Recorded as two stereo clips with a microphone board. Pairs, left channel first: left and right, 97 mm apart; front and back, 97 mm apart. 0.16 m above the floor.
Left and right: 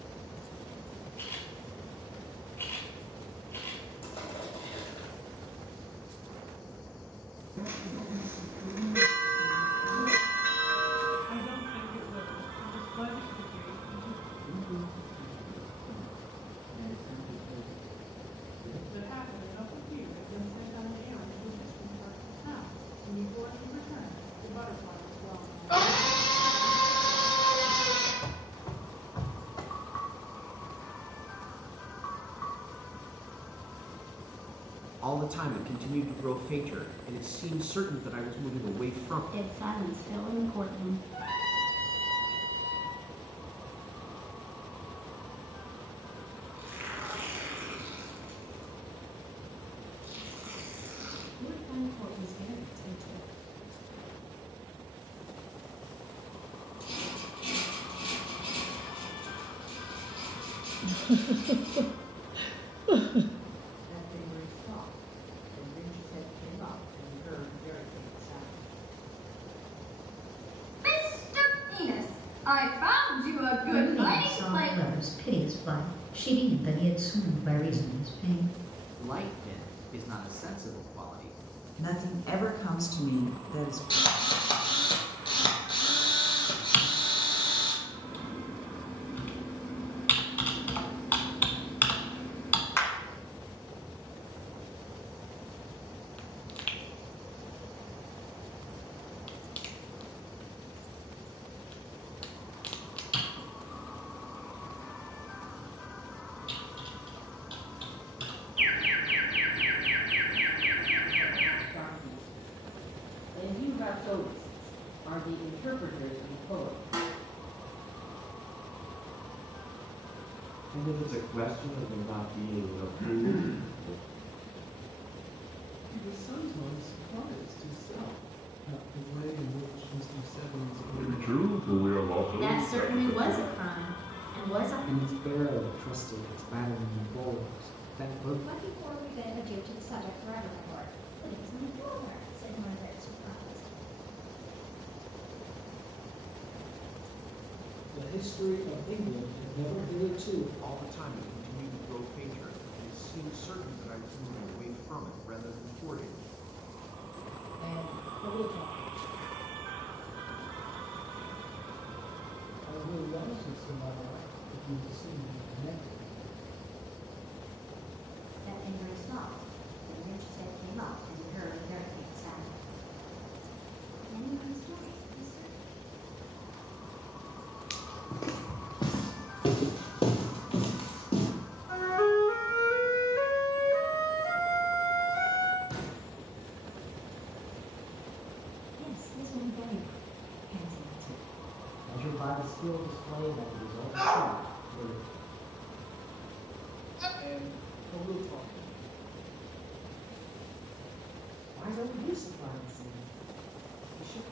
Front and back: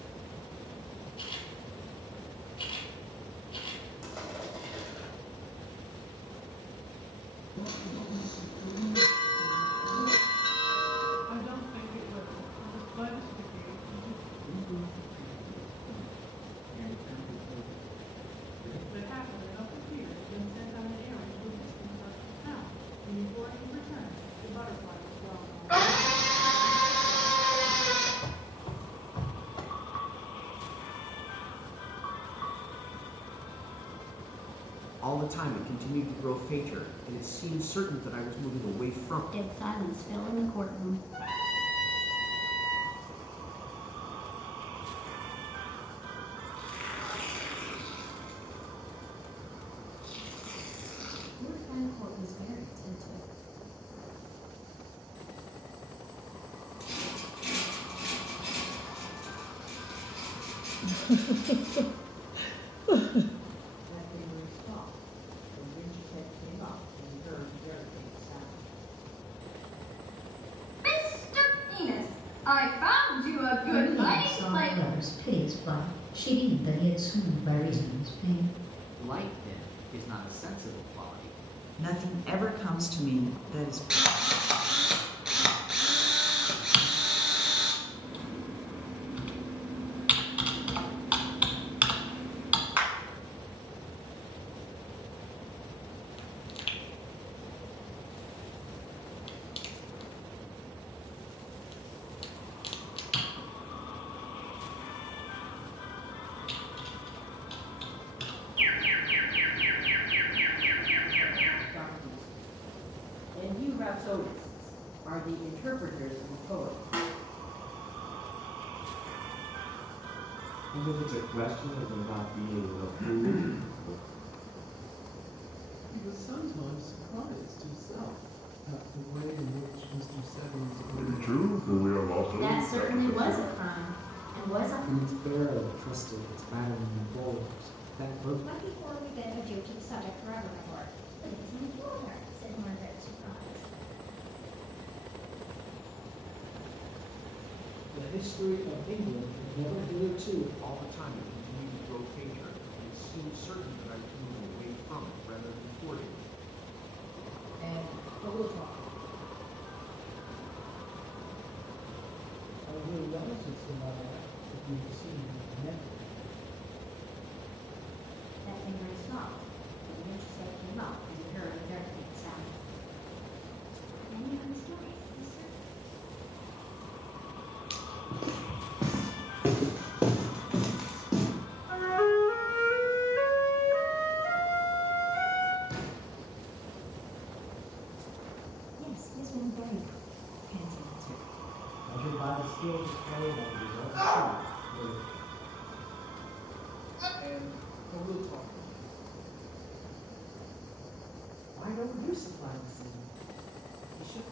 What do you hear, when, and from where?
1.2 s a camera shutter: 25° left, 1.5 m
4.0 s crushing: 95° left, 4 m
7.6 s a chime: 25° right, 0.7 m
11.3 s a woman speaking: 140° left, 1.1 m
14.4 s a man speaking: 65° right, 3 m
18.9 s a woman speaking: 70° left, 2 m
25.7 s a scream: 80° left, 3 m
28.2 s running footsteps: 30° left, 0.7 m; by 29.6 s 45° left, 1.5 m
29.7 s knocking: 45° left, 1.4 m
35.0 s a man speaking: 30° right, 1.1 m
39.3 s a woman speaking: 60° right, 1.1 m
41.1 s a trumpet: 100° left, 3.5 m
46.6 s tearing paper: 55° right, 1.1 m
51.4 s a woman speaking: 170° right, 1.6 m
56.8 s a rattle: 100° left, 2.5 m
60.8 s a giggle: 50° right, 0.6 m
63.9 s a woman speaking: 30° left, 1.9 m
70.8 s a shout: 50° right, 1.6 m
73.7 s a woman speaking: 15° left, 2 m
79.0 s a man speaking: 140° right, 1.1 m
81.8 s a woman speaking: 95° left, 1.3 m
83.9 s a drill: 100° left, 1.2 m
86.7 s typing on a keyboard: 130° left, 1.0 m
92.8 s a clap: 130° left, 1.6 m
96.2 s a pop: 15° left, 0.8 m
103.1 s typing on a keyboard: 85° right, 2.5 m
108.6 s an alarm: 155° right, 1.6 m
111.7 s a man speaking: 105° left, 3.5 m
116.9 s a snare drum: 115° right, 1.6 m
120.7 s a man speaking: 125° left, 1.5 m
122.9 s throat clearing: 125° left, 4 m
125.9 s a woman speaking: 135° left, 2.5 m
130.8 s a man speaking: 55° right, 1.1 m
132.4 s a woman speaking: 175° right, 1.4 m
134.9 s a man speaking: 160° left, 1.2 m
138.4 s a woman speaking: 90° right, 2 m
141.2 s a woman speaking: 120° left, 4 m
147.9 s a man speaking: 105° left, 4 m
150.6 s a man speaking: 35° left, 1.3 m
157.6 s a man speaking: 90° left, 2 m
162.7 s a man speaking: 125° left, 3 m
168.4 s a woman speaking: 50° right, 2.5 m
174.1 s a woman speaking: 50° right, 1.7 m
177.7 s footsteps: 170° left, 1.0 m; by 181.3 s 95° left, 2.5 m
181.7 s a flute: 55° left, 0.7 m
185.7 s an explosion: 135° left, 3 m
188.8 s a woman speaking: 140° right, 1.7 m
191.9 s a man speaking: 40° left, 1.4 m
193.9 s a shout: 170° right, 1.7 m
197.2 s a man speaking: 45° left, 1.6 m
201.6 s a woman speaking: 40° right, 3 m